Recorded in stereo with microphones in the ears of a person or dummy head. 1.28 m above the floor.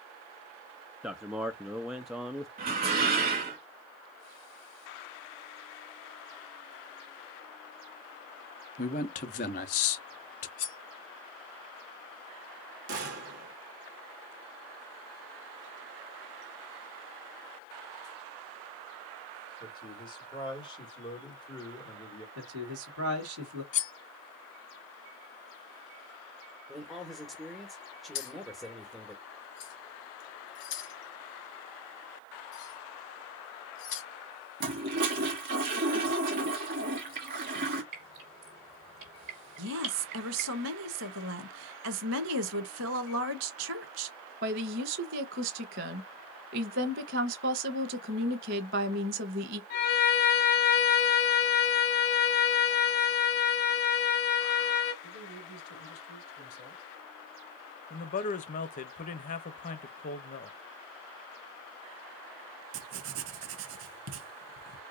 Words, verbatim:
Doctor Martineau went on with... We went to Venice. But to his surprise, she floated through under the... But to his surprise, she floated... In all his experience, she had never said anything but... Yes, ever so many, said the lad. As many as would fill a large church. By the use of the acousticon, it then becomes possible to communicate by means of the e... When the butter is melted, put in half a pint of cold milk.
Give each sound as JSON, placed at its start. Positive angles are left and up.
{"t": 1.0, "sound": "a man speaking", "side_deg": -5, "distance_m": 0.7}
{"t": 2.6, "sound": "dishes clattering", "side_deg": -45, "distance_m": 1.7}
{"t": 8.8, "sound": "a man speaking", "side_deg": 40, "distance_m": 0.8}
{"t": 10.6, "sound": "cutlery clinking", "side_deg": 45, "distance_m": 2.0}
{"t": 12.9, "sound": "a gunshot", "side_deg": -55, "distance_m": 1.1}
{"t": 19.6, "sound": "a man speaking", "side_deg": 20, "distance_m": 2.0}
{"t": 22.4, "sound": "a man speaking", "side_deg": -75, "distance_m": 1.7}
{"t": 23.7, "sound": "cutlery clinking", "side_deg": 40, "distance_m": 0.6}
{"t": 26.7, "sound": "a man speaking", "side_deg": 5, "distance_m": 1.7}
{"t": 28.1, "sound": "keys jangling", "side_deg": 70, "distance_m": 2.0}
{"t": 34.6, "sound": "a toilet flushing", "side_deg": -45, "distance_m": 1.0}
{"t": 37.9, "sound": "dripping", "side_deg": -65, "distance_m": 2.0}
{"t": 39.6, "sound": "a woman speaking", "side_deg": -75, "distance_m": 0.8}
{"t": 44.4, "sound": "a woman speaking", "side_deg": -55, "distance_m": 0.8}
{"t": 49.7, "sound": "a violin", "side_deg": 50, "distance_m": 1.1}
{"t": 55.0, "sound": "a man speaking", "side_deg": 70, "distance_m": 2.0}
{"t": 57.9, "sound": "a man speaking", "side_deg": 40, "distance_m": 0.6}
{"t": 62.7, "sound": "writing", "side_deg": -75, "distance_m": 0.7}